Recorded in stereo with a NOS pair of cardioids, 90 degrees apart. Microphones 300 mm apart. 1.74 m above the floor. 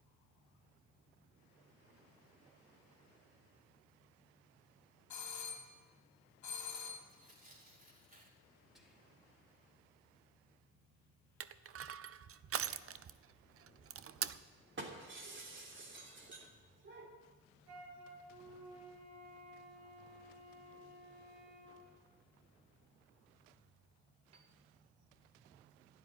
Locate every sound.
5.1 s a doorbell: 70° left, 2 m
7.1 s tearing paper: 25° right, 4.5 m
8.8 s whispering: straight ahead, 4 m
11.4 s crushing: 50° right, 0.7 m
14.8 s breaking glass: 40° right, 3 m
17.6 s a flute: 60° right, 7.5 m
24.3 s a piano: 55° right, 2.5 m